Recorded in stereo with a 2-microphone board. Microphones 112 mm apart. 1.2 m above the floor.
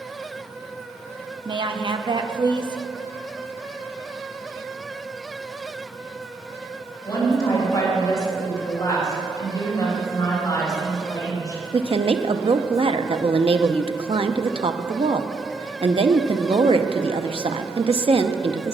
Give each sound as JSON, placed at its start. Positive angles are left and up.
{"t": 1.4, "sound": "a woman speaking", "side_deg": -45, "distance_m": 0.9}
{"t": 7.0, "sound": "a woman speaking", "side_deg": 30, "distance_m": 5.5}
{"t": 11.7, "sound": "a woman speaking", "side_deg": -55, "distance_m": 0.7}